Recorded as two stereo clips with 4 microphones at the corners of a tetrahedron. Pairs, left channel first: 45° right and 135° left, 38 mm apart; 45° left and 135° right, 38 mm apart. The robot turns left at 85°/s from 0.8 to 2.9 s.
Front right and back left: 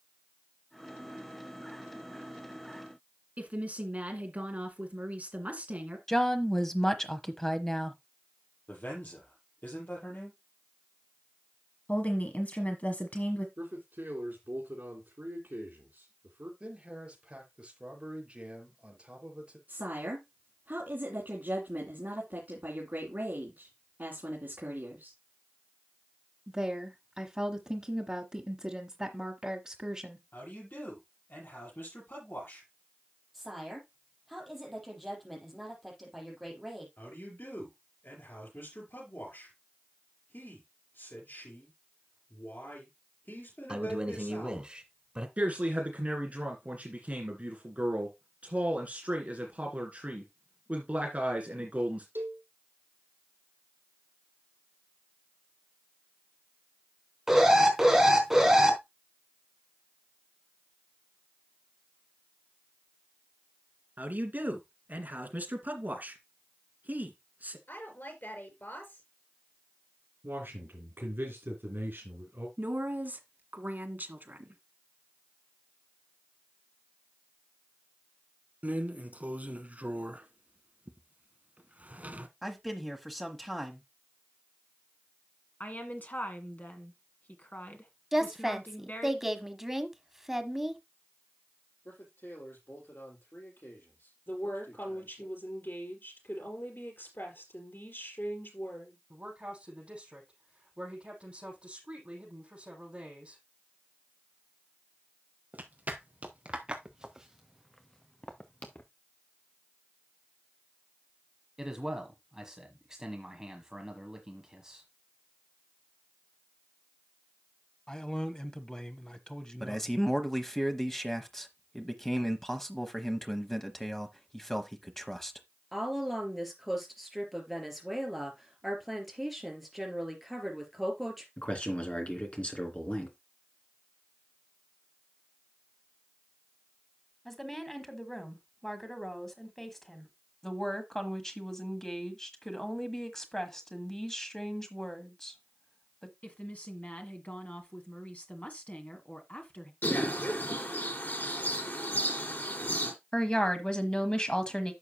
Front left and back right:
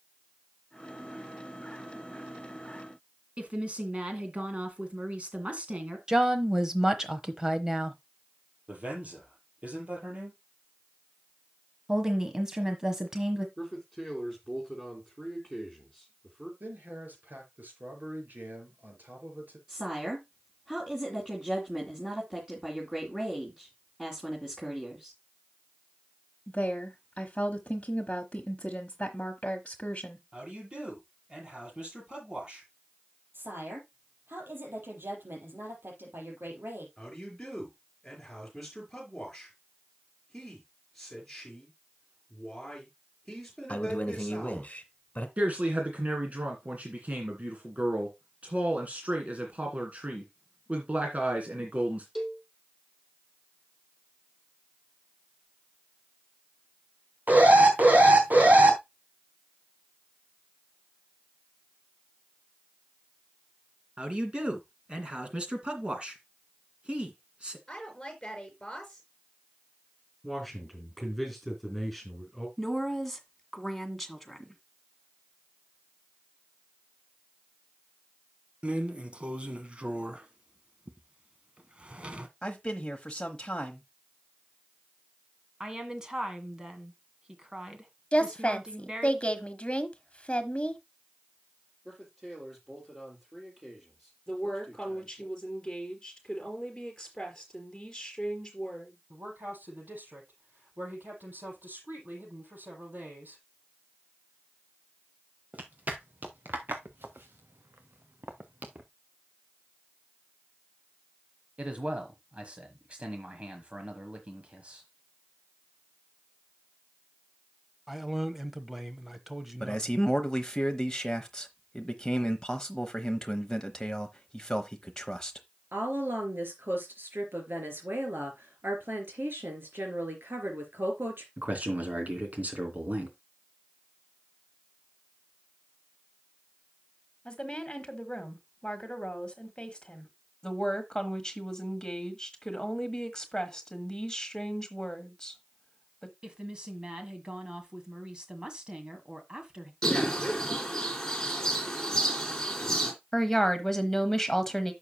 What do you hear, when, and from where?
3.4 s a woman speaking: 175° left, 2.5 m
6.1 s a woman speaking: 95° right, 1.1 m
8.7 s a man speaking: 80° right, 5 m
11.9 s a woman speaking: 65° right, 1.2 m
13.6 s a man speaking: 145° left, 3 m
16.6 s a man speaking: 165° right, 5 m
19.7 s a woman speaking: 155° left, 3 m
26.5 s a woman speaking: 75° left, 1.1 m
30.3 s a man speaking: 70° right, 8 m
33.3 s a woman speaking: 130° right, 6 m
37.0 s a man speaking: 40° right, 5 m
43.7 s a man speaking: 90° left, 1.5 m
45.4 s a man speaking: straight behind, 2 m
52.1 s a cowbell: 145° left, 3.5 m
57.3 s an alarm: 145° right, 3 m
64.0 s a man speaking: 165° left, 2.5 m
67.7 s a woman speaking: 30° right, 4 m
70.2 s a man speaking: 135° left, 3.5 m
72.6 s a woman speaking: 135° left, 1.8 m
78.6 s a drawer: 175° left, 1.1 m
82.4 s a man speaking: 35° left, 1.3 m
85.6 s a woman speaking: 65° right, 1.8 m
88.1 s a woman speaking: 65° left, 1.2 m
91.8 s a man speaking: 50° right, 6.5 m
94.3 s a woman speaking: 30° right, 4.5 m
99.1 s a woman speaking: 160° right, 7 m
105.5 s footsteps: straight behind, 3 m; by 108.9 s 85° right, 2.0 m
111.6 s a man speaking: 160° right, 1.2 m
117.9 s a man speaking: 60° right, 1.0 m
119.6 s a man speaking: 20° left, 0.9 m
125.7 s a woman speaking: 135° right, 4 m
131.4 s a man speaking: 95° right, 3 m
137.2 s a woman speaking: 35° left, 1.6 m
140.4 s a woman speaking: 10° left, 1.4 m
146.2 s a woman speaking: 75° right, 2.0 m
149.8 s a bird: 30° right, 3.5 m
153.1 s a woman speaking: 15° right, 1.4 m